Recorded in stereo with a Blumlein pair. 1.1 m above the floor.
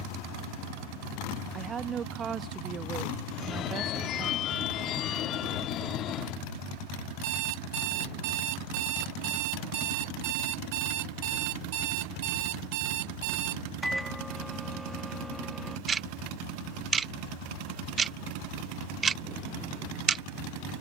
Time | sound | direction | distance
1.5 | a woman speaking | 20° right | ?
3.3 | a phone ringing | 35° left | ?
7.2 | an alarm clock | 50° right | ?
13.8 | a microwave | straight ahead | ?
15.9 | ticking | 20° right | ?